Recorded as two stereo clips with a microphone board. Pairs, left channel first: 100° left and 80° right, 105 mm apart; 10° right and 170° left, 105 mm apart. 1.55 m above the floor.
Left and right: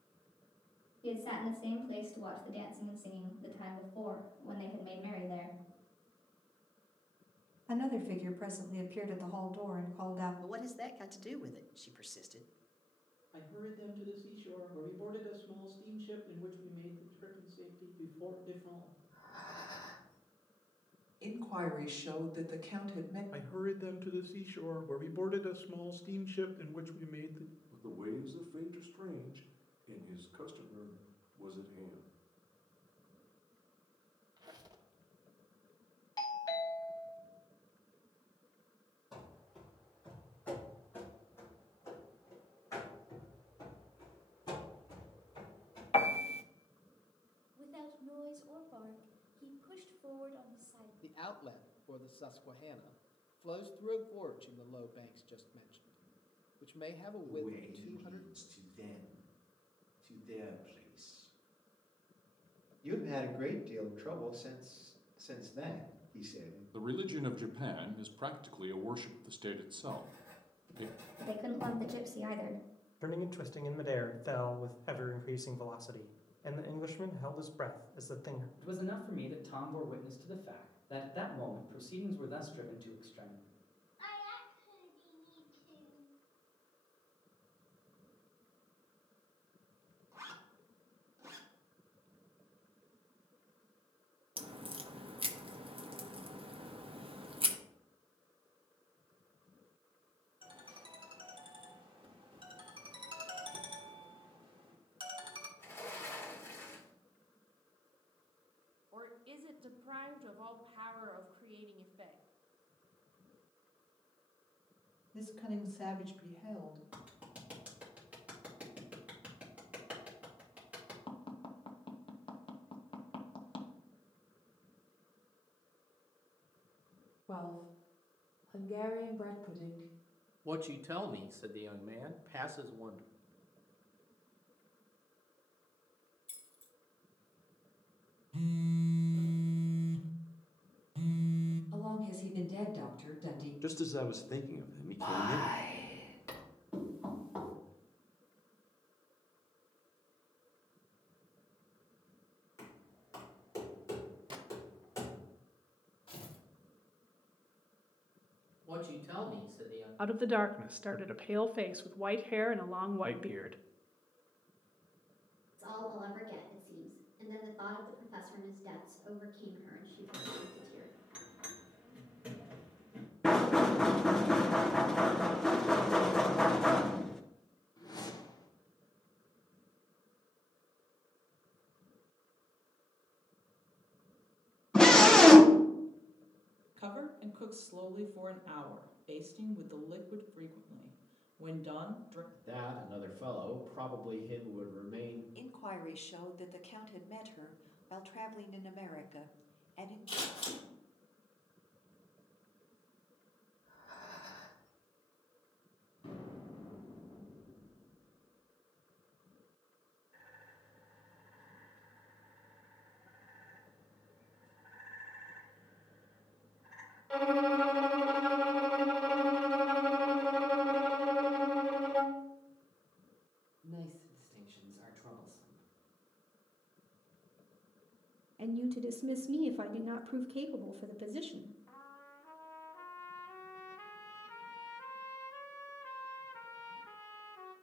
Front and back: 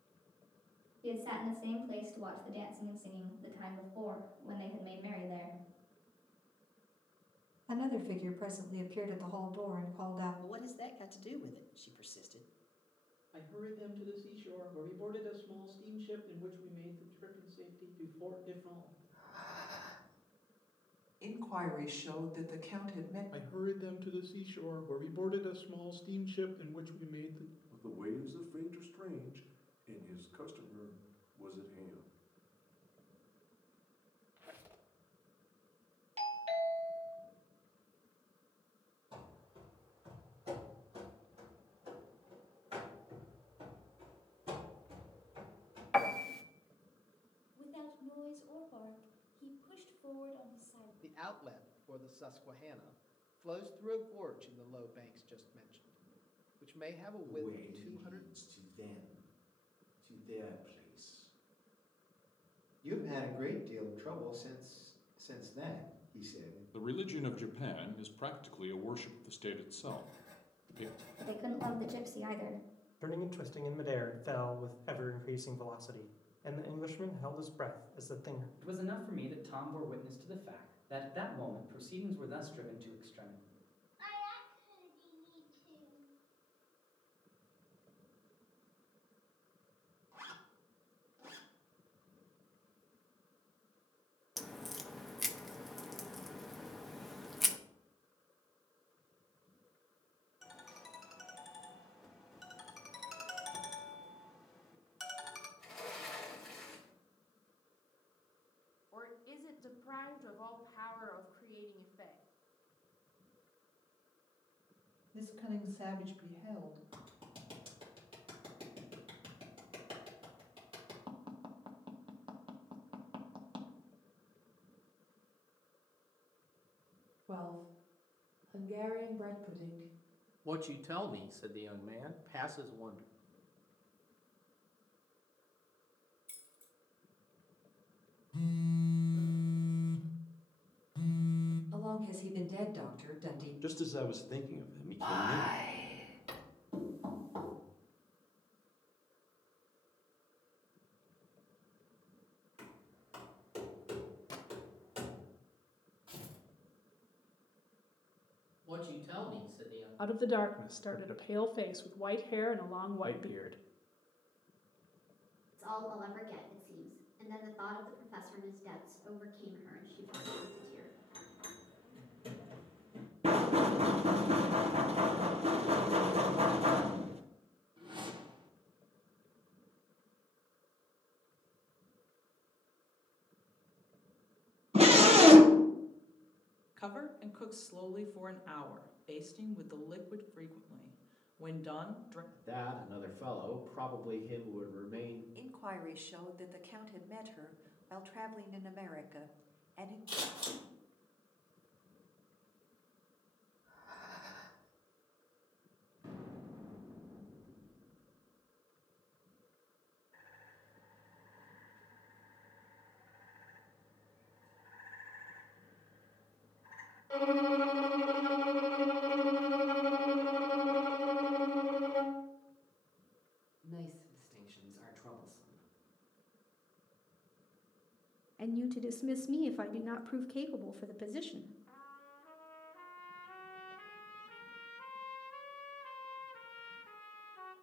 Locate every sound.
1.0 s a woman speaking: 135° left, 3.5 m
7.7 s a woman speaking: 150° right, 1.6 m
10.4 s a man speaking: 10° left, 0.8 m
13.3 s a man speaking: 150° left, 2.5 m
19.0 s breathing: 150° left, 1.9 m
21.2 s a woman speaking: 130° right, 1.9 m
23.3 s a man speaking: 35° left, 0.8 m
27.7 s a man speaking: 120° right, 1.4 m
34.4 s a squeak: 120° right, 0.8 m
36.2 s a doorbell: 155° left, 1.2 m
39.1 s running footsteps: 170° right, 3.5 m; by 45.8 s 145° left, 6.5 m
45.9 s a piano: 75° left, 0.6 m
47.6 s a woman speaking: 20° right, 1.0 m
51.0 s a man speaking: 90° left, 0.6 m
57.2 s a man speaking: 160° right, 3 m
62.8 s a man speaking: 160° right, 2.5 m
66.7 s a man speaking: 35° right, 0.7 m
69.9 s writing: 145° right, 3 m
71.2 s a woman speaking: 130° right, 1.3 m
73.0 s a man speaking: 45° left, 0.8 m
78.6 s a man speaking: 140° left, 3 m
84.0 s a child speaking: 130° left, 2 m
90.1 s a zipper: 130° right, 1.3 m
94.4 s a crack: 100° right, 0.7 m
100.4 s a ringtone: 100° right, 1.3 m
105.6 s a sliding door: 70° left, 1.2 m
108.9 s a woman speaking: 55° right, 0.7 m
115.1 s a woman speaking: 170° right, 2.5 m
116.9 s a clap: 155° right, 2.5 m
121.1 s tapping: 135° left, 0.7 m
127.3 s a woman speaking: 145° left, 1.0 m
130.4 s a man speaking: 135° right, 0.5 m
136.3 s keys jangling: 105° left, 1.2 m
138.3 s a phone buzzing: 55° right, 0.6 m
141.7 s a woman speaking: 135° left, 4.5 m
143.6 s a man speaking: 40° left, 0.8 m
145.0 s whispering: 165° left, 3 m
146.7 s knocking: 155° right, 1.9 m
152.6 s knocking: 160° left, 4 m
154.3 s a gunshot: 55° right, 1.1 m
156.1 s tearing paper: 135° left, 1.9 m
158.7 s a man speaking: 145° right, 2 m
160.0 s a woman speaking: 5° right, 0.6 m
165.6 s a woman speaking: 125° right, 2.5 m
169.9 s a bell: 155° right, 1.7 m
173.2 s knocking: 175° right, 0.7 m
177.8 s a whoosh: 145° left, 0.7 m
184.7 s a scream: 175° right, 1.0 m
186.8 s a woman speaking: 95° right, 1.1 m
192.3 s a man speaking: 125° right, 1.2 m
195.3 s a woman speaking: 100° left, 0.8 m
200.1 s scissors: 130° left, 3 m
203.6 s breathing: 120° left, 1.9 m
206.0 s an explosion: 125° left, 3.5 m
210.1 s a bird: 165° right, 3.5 m
217.1 s a violin: 15° left, 1.4 m
223.6 s a man speaking: 100° right, 1.1 m
228.4 s a woman speaking: 95° right, 0.6 m
231.7 s a trumpet: 60° left, 1.0 m